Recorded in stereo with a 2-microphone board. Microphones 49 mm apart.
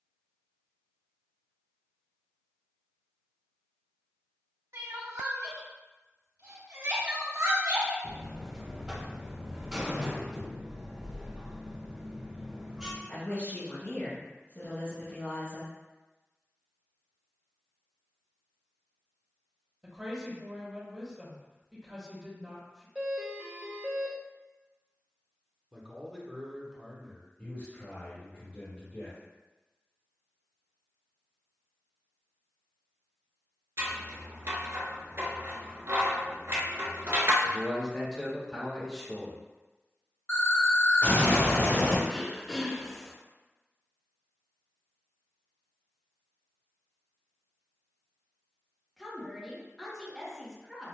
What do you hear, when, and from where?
4.7 s crying: 75° right (ahead or behind), 0.9 m
8.0 s a buzzer: 15° right (ahead or behind), 0.9 m
13.1 s a woman speaking: 55° left (ahead or behind), 1.8 m
19.8 s a woman speaking: 20° right (ahead or behind), 1.3 m
22.9 s a doorbell: 20° right (ahead or behind), 1.2 m
25.7 s a man speaking: 20° right (ahead or behind), 0.8 m
27.4 s a man speaking: 50° left (ahead or behind), 1.4 m
33.8 s scissors: 70° right (ahead or behind), 0.9 m
37.4 s a man speaking: 15° left (ahead or behind), 1.0 m
40.3 s an explosion: 45° left (ahead or behind), 1.4 m
42.1 s throat clearing: 10° left (ahead or behind), 0.7 m
49.0 s a woman speaking: 5° left (ahead or behind), 1.3 m